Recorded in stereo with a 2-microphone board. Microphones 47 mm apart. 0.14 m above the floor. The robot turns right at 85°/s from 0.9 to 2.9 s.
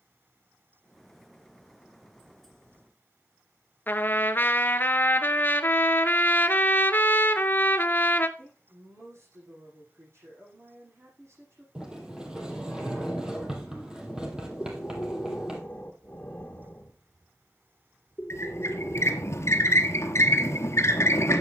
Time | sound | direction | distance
3.9 | a trumpet | 40° left (ahead or behind) | 0.7 m
8.4 | a woman speaking | 60° right (ahead or behind) | 7.5 m
11.8 | a sliding door | 15° right (ahead or behind) | 2 m
14.6 | breathing | 25° left (ahead or behind) | 2.5 m
18.3 | a squeak | 65° left (ahead or behind) | 1.0 m